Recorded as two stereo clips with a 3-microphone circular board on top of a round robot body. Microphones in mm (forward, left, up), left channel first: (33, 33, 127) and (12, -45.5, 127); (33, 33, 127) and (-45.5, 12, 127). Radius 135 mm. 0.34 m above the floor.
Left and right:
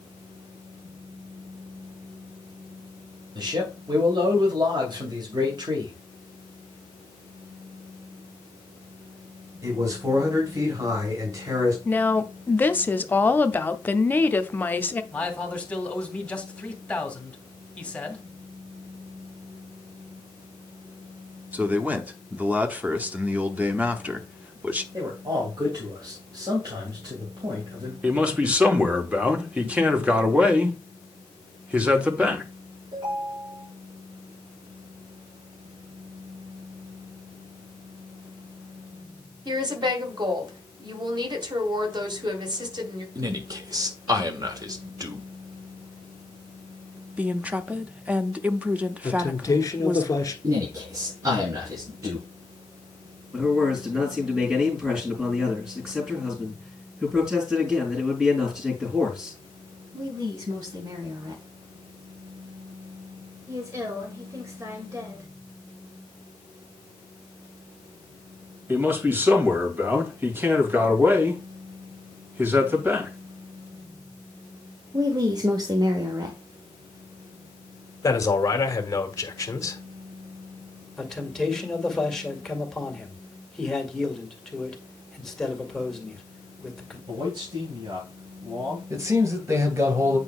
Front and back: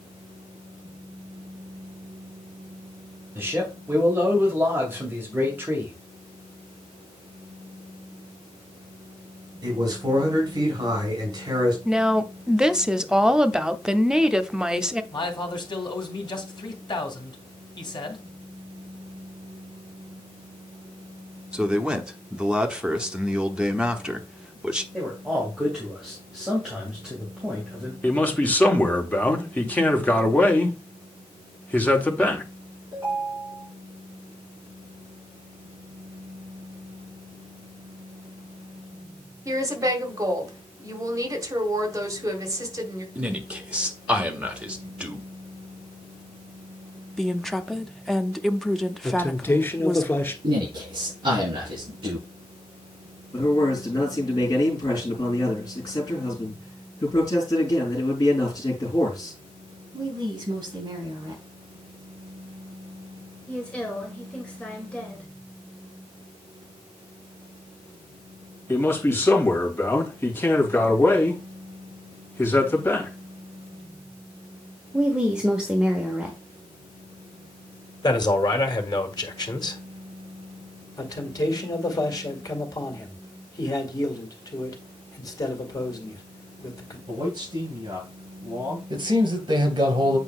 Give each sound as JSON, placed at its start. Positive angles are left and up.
{"t": 3.4, "sound": "a man speaking", "azimuth_deg": -105, "distance_m": 2.0}
{"t": 9.6, "sound": "a man speaking", "azimuth_deg": -140, "distance_m": 3.0}
{"t": 11.8, "sound": "a woman speaking", "azimuth_deg": 120, "distance_m": 0.9}
{"t": 15.1, "sound": "a man speaking", "azimuth_deg": 0, "distance_m": 2.0}
{"t": 21.5, "sound": "a man speaking", "azimuth_deg": -110, "distance_m": 1.3}
{"t": 24.9, "sound": "a man speaking", "azimuth_deg": -85, "distance_m": 3.0}
{"t": 28.0, "sound": "a man speaking", "azimuth_deg": -45, "distance_m": 1.7}
{"t": 32.9, "sound": "a ringtone", "azimuth_deg": -110, "distance_m": 4.5}
{"t": 39.5, "sound": "a woman speaking", "azimuth_deg": -120, "distance_m": 2.0}
{"t": 43.1, "sound": "a man speaking", "azimuth_deg": -95, "distance_m": 1.7}
{"t": 47.2, "sound": "a woman speaking", "azimuth_deg": -70, "distance_m": 0.9}
{"t": 49.0, "sound": "a man speaking", "azimuth_deg": 65, "distance_m": 1.9}
{"t": 50.4, "sound": "a man speaking", "azimuth_deg": -145, "distance_m": 4.5}
{"t": 53.3, "sound": "a man speaking", "azimuth_deg": -25, "distance_m": 4.0}
{"t": 59.9, "sound": "a woman speaking", "azimuth_deg": -135, "distance_m": 4.0}
{"t": 63.5, "sound": "a woman speaking", "azimuth_deg": -60, "distance_m": 2.0}
{"t": 68.7, "sound": "a man speaking", "azimuth_deg": -45, "distance_m": 3.0}
{"t": 74.9, "sound": "a woman speaking", "azimuth_deg": -90, "distance_m": 1.3}
{"t": 78.0, "sound": "a man speaking", "azimuth_deg": 30, "distance_m": 1.6}
{"t": 81.0, "sound": "a man speaking", "azimuth_deg": -10, "distance_m": 2.5}
{"t": 87.1, "sound": "a man speaking", "azimuth_deg": -130, "distance_m": 5.5}
{"t": 88.9, "sound": "a man speaking", "azimuth_deg": -155, "distance_m": 2.5}